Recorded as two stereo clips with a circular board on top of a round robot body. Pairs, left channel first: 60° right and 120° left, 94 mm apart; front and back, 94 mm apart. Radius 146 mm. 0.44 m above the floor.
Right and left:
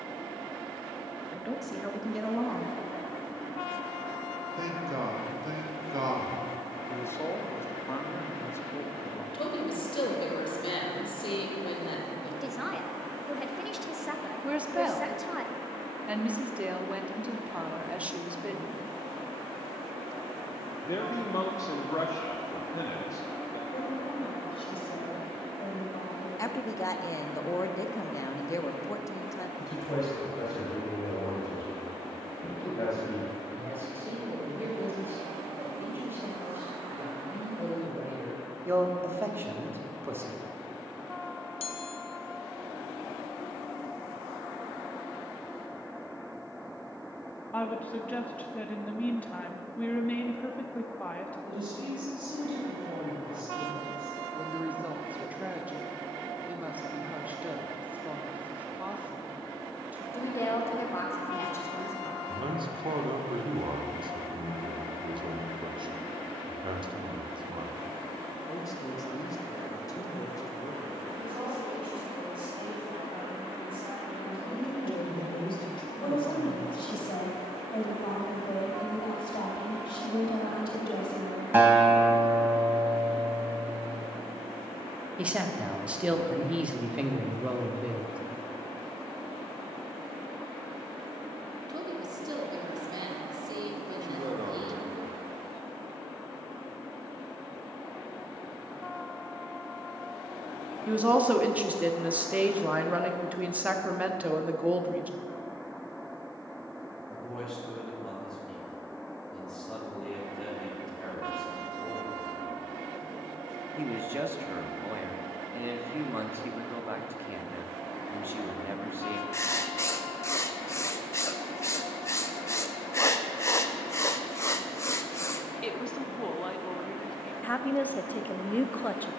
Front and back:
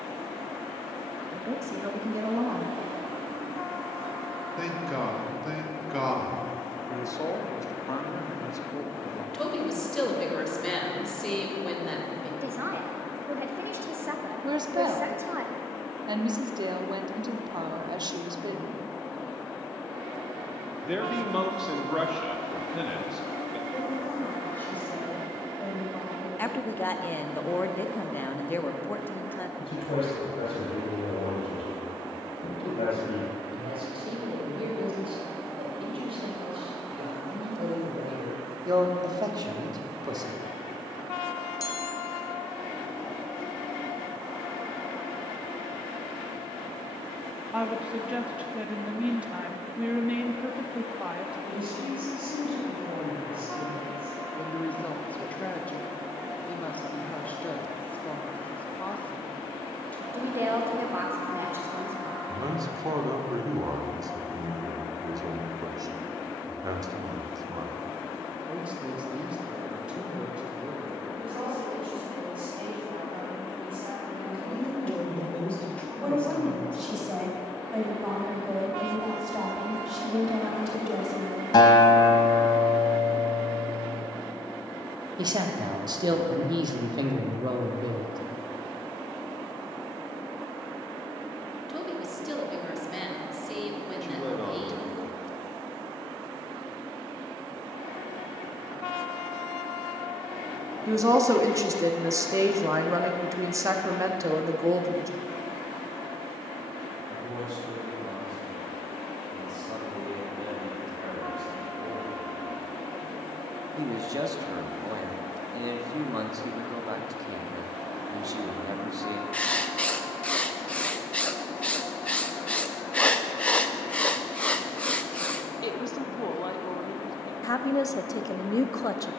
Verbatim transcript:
Let's see how we can get along. Thank God, thank God. Your soul was the primary principle of Toby was still a vigorous man. See, when that Isaiah, who had finished his supper, Where's Belle? sat tight. And Missus Dale went into the parlor as she was bidden. There be monks in Russia for penance. After we got in, the ore did come down, and there were fourteen tons. Once or twice the professor gave me a warning to do. What did last week? That's simple, weird business. Did you say this? Yeah. Oh, right. Your affectionate pussy. I would suggest that in the meantime, we remain perfectly quiet. The disease seems to be growing mysterious. When the results are tragic, they must be hushed up as long as it's possible. Dewey Dale took a box of matches from his pocket. Let's plug up where you are, Miss Lavinia. There's only question. Passed him with a smile. Most things these days are too much to work. It was also interesting to exchange for a moment between Sacramento. You did the music. What a woman, she said. When the gong got good and without stopping, she went out into the dressing room. He sat down, still uneasily fingering the roll of bills. Toby was still a vigorous man, save when that lady. He was also interested in a stage line running between Sacramento and the gold region. The boy stood upon his feet, and suddenly it led into terrors and horror. He was just her employer, and in a few months he would go back to Canada, and she would never see him. It was the wool I ordered. Happiness had taken a new clutch at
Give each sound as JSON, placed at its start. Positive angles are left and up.
{"t": 1.3, "sound": "a woman speaking", "azimuth_deg": -150, "distance_m": 1.0}
{"t": 4.6, "sound": "a man speaking", "azimuth_deg": 95, "distance_m": 1.4}
{"t": 6.9, "sound": "a man speaking", "azimuth_deg": -20, "distance_m": 1.2}
{"t": 9.3, "sound": "a woman speaking", "azimuth_deg": -85, "distance_m": 2.0}
{"t": 12.4, "sound": "a man speaking", "azimuth_deg": -155, "distance_m": 1.3}
{"t": 14.4, "sound": "a woman speaking", "azimuth_deg": -170, "distance_m": 0.9}
{"t": 20.8, "sound": "a man speaking", "azimuth_deg": -100, "distance_m": 1.0}
{"t": 23.7, "sound": "a woman speaking", "azimuth_deg": -75, "distance_m": 2.5}
{"t": 26.4, "sound": "a woman speaking", "azimuth_deg": -50, "distance_m": 0.9}
{"t": 29.6, "sound": "a man speaking", "azimuth_deg": -10, "distance_m": 3.0}
{"t": 33.5, "sound": "a man speaking", "azimuth_deg": -175, "distance_m": 3.0}
{"t": 38.6, "sound": "a man speaking", "azimuth_deg": 175, "distance_m": 1.6}
{"t": 41.6, "sound": "a chime", "azimuth_deg": -50, "distance_m": 1.2}
{"t": 47.5, "sound": "a woman speaking", "azimuth_deg": -120, "distance_m": 0.9}
{"t": 51.5, "sound": "a woman speaking", "azimuth_deg": 155, "distance_m": 3.5}
{"t": 54.4, "sound": "a woman speaking", "azimuth_deg": 60, "distance_m": 0.9}
{"t": 60.1, "sound": "a woman speaking", "azimuth_deg": -120, "distance_m": 2.0}
{"t": 62.3, "sound": "a man speaking", "azimuth_deg": 140, "distance_m": 1.3}
{"t": 68.5, "sound": "a man speaking", "azimuth_deg": -105, "distance_m": 2.0}
{"t": 71.2, "sound": "a woman speaking", "azimuth_deg": 150, "distance_m": 4.0}
{"t": 74.2, "sound": "a woman speaking", "azimuth_deg": -75, "distance_m": 2.5}
{"t": 76.0, "sound": "a woman speaking", "azimuth_deg": -110, "distance_m": 3.0}
{"t": 81.5, "sound": "a guitar", "azimuth_deg": 50, "distance_m": 0.7}
{"t": 85.2, "sound": "a man speaking", "azimuth_deg": -165, "distance_m": 1.3}
{"t": 91.7, "sound": "a woman speaking", "azimuth_deg": 90, "distance_m": 2.0}
{"t": 94.0, "sound": "a man speaking", "azimuth_deg": 90, "distance_m": 1.2}
{"t": 100.9, "sound": "a woman speaking", "azimuth_deg": 180, "distance_m": 1.2}
{"t": 107.1, "sound": "a man speaking", "azimuth_deg": -145, "distance_m": 1.8}
{"t": 113.8, "sound": "a man speaking", "azimuth_deg": 170, "distance_m": 1.1}
{"t": 119.3, "sound": "writing", "azimuth_deg": -65, "distance_m": 0.8}
{"t": 125.6, "sound": "a woman speaking", "azimuth_deg": 15, "distance_m": 0.9}
{"t": 127.4, "sound": "a woman speaking", "azimuth_deg": 0, "distance_m": 0.8}